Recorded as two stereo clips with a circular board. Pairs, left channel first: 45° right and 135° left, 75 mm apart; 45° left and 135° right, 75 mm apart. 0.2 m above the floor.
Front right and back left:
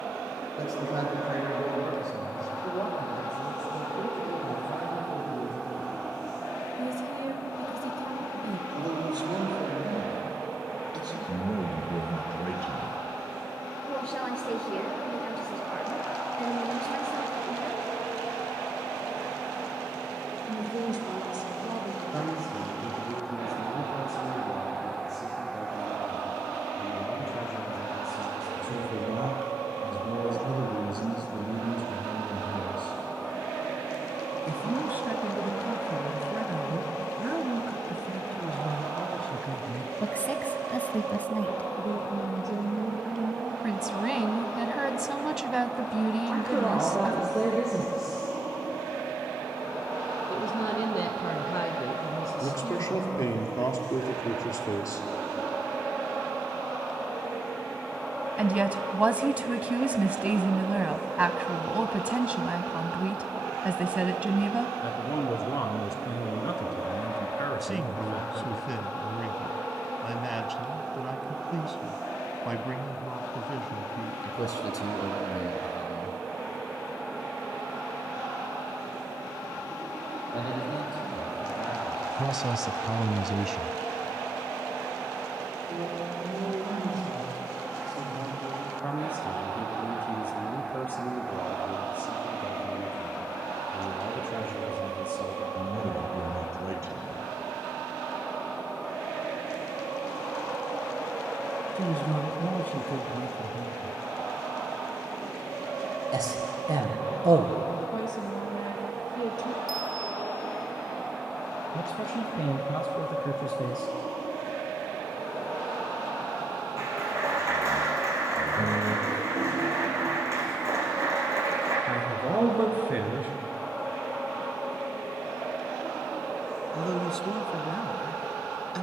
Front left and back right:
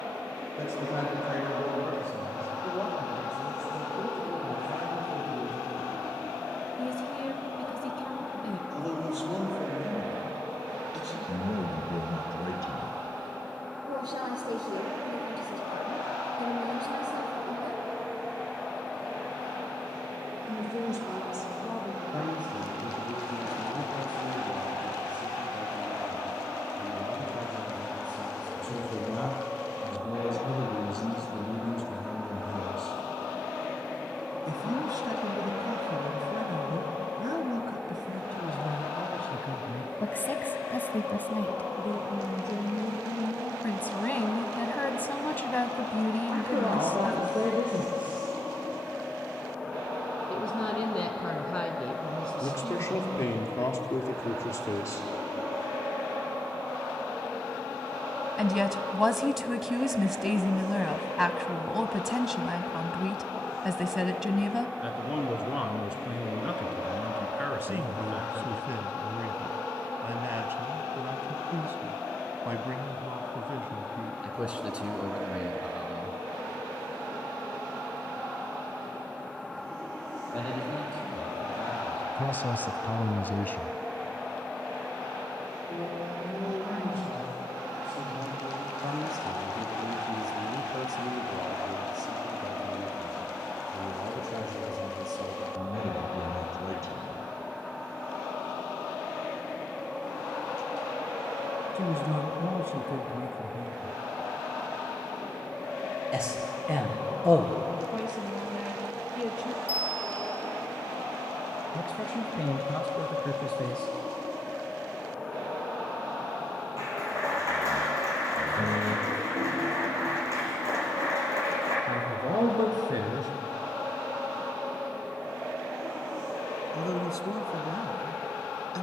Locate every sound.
0.6 s a man speaking: 170° left, 8.5 m; by 2.5 s 175° left, 10.5 m
2.6 s a woman speaking: 60° right, 8.5 m
6.8 s a woman speaking: 120° left, 2.5 m
8.7 s a man speaking: 140° left, 6 m
11.3 s a man speaking: 5° left, 2 m
13.9 s a woman speaking: 120° right, 4.5 m
20.5 s a woman speaking: 145° left, 6.5 m
22.1 s a man speaking: 135° right, 4.5 m
28.6 s a man speaking: 130° left, 7.5 m
34.5 s a man speaking: 160° right, 3 m
38.3 s a man speaking: straight ahead, 1.5 m
40.0 s a woman speaking: 5° left, 1.2 m
41.8 s a woman speaking: 170° left, 4.5 m
43.6 s a woman speaking: 65° left, 1.1 m
46.3 s a woman speaking: 135° right, 5 m
50.3 s a woman speaking: 30° right, 2.5 m
52.4 s a man speaking: 5° right, 3 m
58.4 s a woman speaking: 150° left, 1.0 m
64.8 s a man speaking: 60° right, 2.5 m
67.6 s a man speaking: 140° right, 1.1 m
74.2 s a man speaking: 60° right, 2 m
80.3 s a man speaking: 30° right, 6.5 m
82.2 s a man speaking: 60° left, 1.0 m
85.7 s a man speaking: 130° left, 4.5 m
88.8 s a man speaking: 105° right, 4 m
95.5 s a man speaking: 175° right, 6 m
101.8 s a man speaking: 100° right, 2 m
106.1 s a man speaking: 150° left, 5 m
107.9 s a woman speaking: 60° right, 5 m
109.7 s a bicycle bell: 155° left, 6 m
111.7 s a man speaking: 30° right, 2.5 m
116.8 s a clap: straight behind, 5 m
121.9 s a man speaking: 160° right, 3.5 m
126.7 s a man speaking: 35° left, 1.6 m